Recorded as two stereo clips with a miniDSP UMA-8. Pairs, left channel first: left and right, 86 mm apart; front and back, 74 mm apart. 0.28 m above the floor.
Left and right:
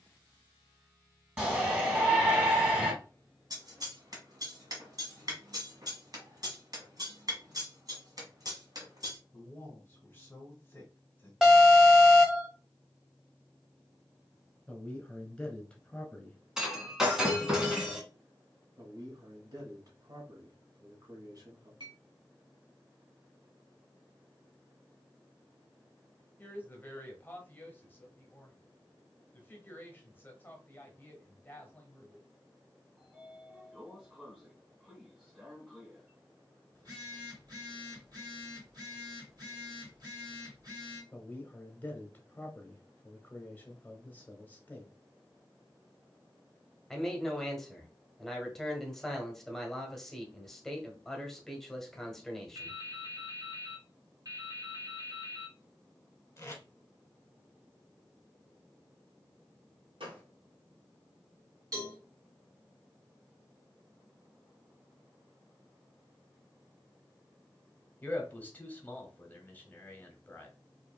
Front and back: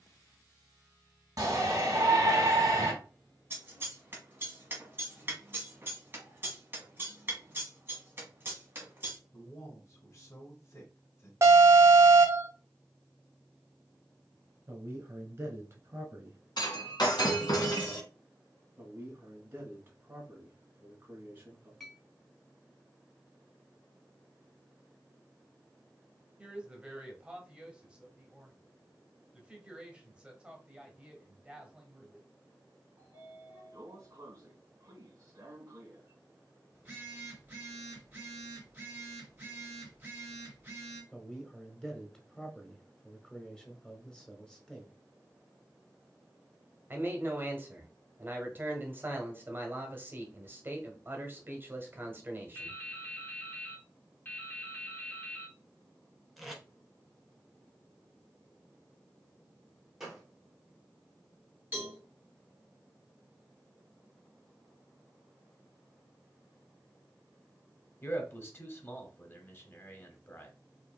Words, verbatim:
The walls were so thick that... But we are indebted to property. But we are indebted to property for the creation of... Here is the very apotheosis of the ornament. The figuration sets off the idea in dazzling relief. Doors closing. Please stand clear. But we are indebted to property for the creation of the settled state. I made no answer, and I returned in silence to my lava seat in a state of utter speechless consternation. Europe was too small for their missionary enterprise.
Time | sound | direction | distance
1.4 | a shout | 160° right | 2.5 m
3.5 | scissors | 125° right | 1.4 m
9.3 | a man speaking | 35° left | 1.5 m
11.4 | an alarm | 170° right | 1.4 m
14.7 | a man speaking | 160° left | 1.3 m
16.6 | breaking glass | 5° right | 1.2 m
18.8 | a man speaking | 120° right | 1.8 m
21.8 | a clink | 85° right | 1.3 m
26.4 | a woman speaking | 120° left | 1.1 m
33.0 | a sliding door | 165° right | 2 m
36.7 | a phone buzzing | 120° right | 2.5 m
41.1 | a man speaking | 65° left | 0.9 m
46.9 | a man speaking | 170° left | 1.0 m
52.5 | dripping | 60° right | 0.9 m
56.4 | tape being pulled | 85° left | 1.5 m
60.0 | a gunshot | 100° right | 1.6 m
61.7 | a cowbell | 120° right | 3 m
68.0 | a man speaking | 35° left | 1.1 m